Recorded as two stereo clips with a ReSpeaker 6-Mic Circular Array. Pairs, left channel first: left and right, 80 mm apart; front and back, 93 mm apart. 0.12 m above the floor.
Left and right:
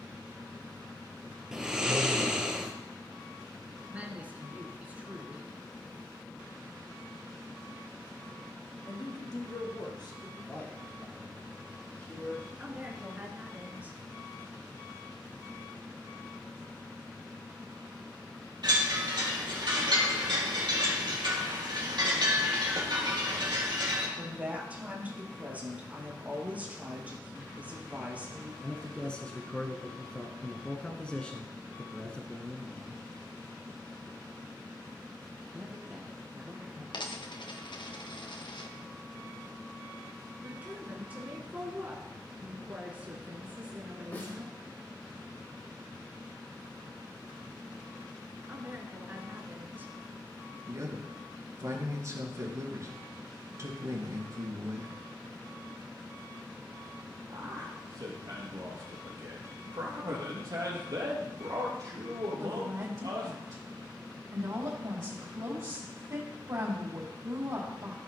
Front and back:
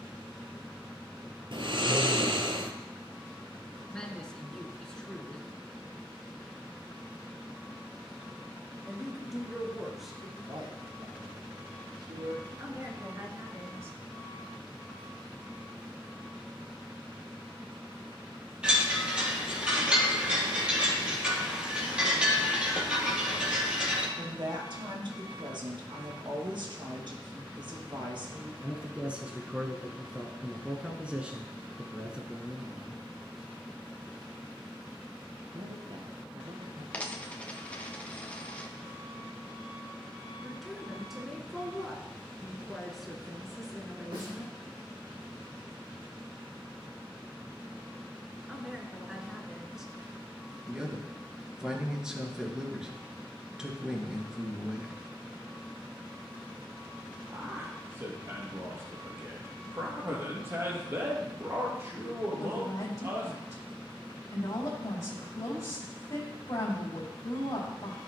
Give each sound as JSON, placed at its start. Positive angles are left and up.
{"t": 1.5, "sound": "snoring", "azimuth_deg": -170, "distance_m": 1.1}
{"t": 3.9, "sound": "a man speaking", "azimuth_deg": -65, "distance_m": 1.5}
{"t": 8.9, "sound": "a woman speaking", "azimuth_deg": 95, "distance_m": 2.5}
{"t": 10.2, "sound": "a man speaking", "azimuth_deg": 160, "distance_m": 5.0}
{"t": 12.6, "sound": "a woman speaking", "azimuth_deg": -145, "distance_m": 1.9}
{"t": 18.6, "sound": "a chime", "azimuth_deg": -100, "distance_m": 3.5}
{"t": 24.2, "sound": "a woman speaking", "azimuth_deg": -160, "distance_m": 2.5}
{"t": 28.6, "sound": "a man speaking", "azimuth_deg": 135, "distance_m": 1.1}
{"t": 35.5, "sound": "a man speaking", "azimuth_deg": -165, "distance_m": 2.0}
{"t": 36.9, "sound": "a dropped coin", "azimuth_deg": 75, "distance_m": 1.7}
{"t": 40.4, "sound": "a woman speaking", "azimuth_deg": -95, "distance_m": 1.4}
{"t": 44.1, "sound": "a snare drum", "azimuth_deg": 155, "distance_m": 5.0}
{"t": 48.5, "sound": "a woman speaking", "azimuth_deg": -105, "distance_m": 1.4}
{"t": 50.7, "sound": "a man speaking", "azimuth_deg": -100, "distance_m": 1.9}
{"t": 57.3, "sound": "a man speaking", "azimuth_deg": -120, "distance_m": 3.5}
{"t": 62.4, "sound": "a woman speaking", "azimuth_deg": -50, "distance_m": 4.5}